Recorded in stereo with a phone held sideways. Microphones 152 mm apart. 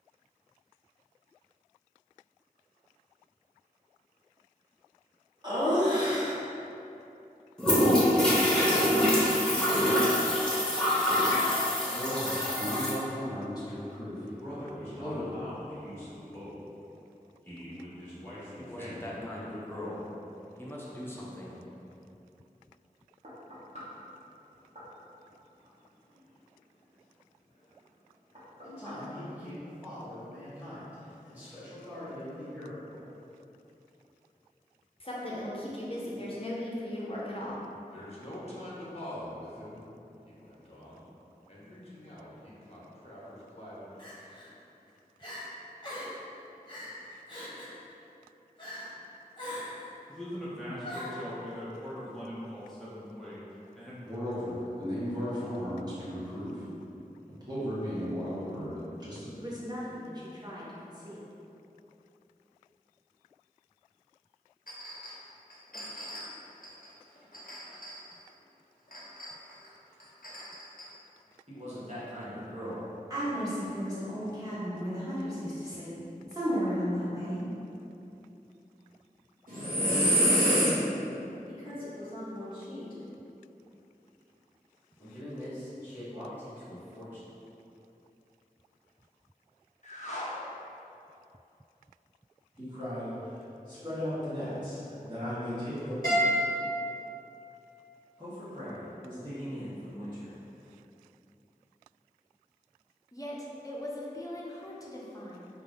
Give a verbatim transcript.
He wasn't that kind of a girl. He must do something. One time he became the father of mankind and special guardian of the hero. Except that it'll keep you busy. There's no need for you to work at all. There's no time to bother with him, he went on, and reaching out, he caught Traveler's bladder. He lives in a vast hotel in a part of London called Seventh Way. And moreover, the name of our farm was true proof. Plover being a wild bird, just a... There was nothing that you tried to conceal. He wasn't that kind of a girl. Agnes said there was an old cabin where the hunters used to sleep, somewhere around that way. Because it was on one sheet. From doing this, she had walked into a fortune. He cried, "Spread out the nets, that I may take the..." Hofer Prairie was digging in for winter. Yet it was a feeling hard to define.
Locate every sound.
5.4 s laughter: 25° right (ahead or behind), 0.8 m
7.6 s a toilet flushing: 5° left (ahead or behind), 0.9 m
11.9 s a man speaking: 25° left (ahead or behind), 1.0 m
14.2 s a man speaking: 15° left (ahead or behind), 1.9 m
18.6 s a man speaking: 15° left (ahead or behind), 0.5 m
23.2 s knocking: 50° right (ahead or behind), 1.0 m
28.6 s a man speaking: 10° right (ahead or behind), 1.5 m
35.0 s a woman speaking: 40° left (ahead or behind), 0.6 m
37.9 s a man speaking: 45° left (ahead or behind), 0.9 m
44.0 s crying: 30° left (ahead or behind), 0.8 m
50.1 s a man speaking: centre (ahead or behind), 0.6 m
54.0 s a man speaking: 25° right (ahead or behind), 1.0 m
59.4 s a woman speaking: 25° right (ahead or behind), 0.8 m
64.7 s a clink: 70° left (ahead or behind), 0.6 m
71.5 s a man speaking: 45° right (ahead or behind), 0.8 m
73.1 s a woman speaking: 25° right (ahead or behind), 1.3 m
79.5 s breathing: 65° right (ahead or behind), 1.2 m
81.5 s a woman speaking: 35° left (ahead or behind), 1.7 m
85.0 s a man speaking: 10° right (ahead or behind), 1.9 m
89.8 s a whoosh: 50° left (ahead or behind), 0.6 m
92.6 s a man speaking: 30° right (ahead or behind), 1.7 m
96.0 s a guitar: 25° left (ahead or behind), 1.9 m
98.2 s a man speaking: 35° right (ahead or behind), 1.0 m
103.1 s a woman speaking: 25° left (ahead or behind), 0.5 m